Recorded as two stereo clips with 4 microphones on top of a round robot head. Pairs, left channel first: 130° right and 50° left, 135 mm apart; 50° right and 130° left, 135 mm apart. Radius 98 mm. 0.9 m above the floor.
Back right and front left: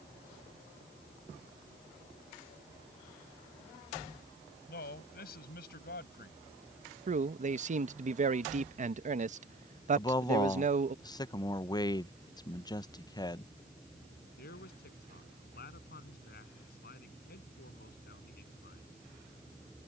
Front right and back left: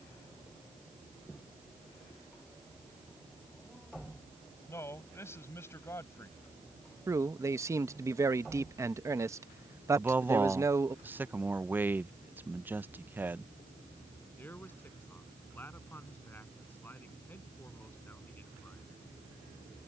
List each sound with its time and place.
4.7 s a man speaking: 125° right
7.1 s a man speaking: 60° left
9.9 s a man speaking: 165° right
14.4 s a man speaking: 130° right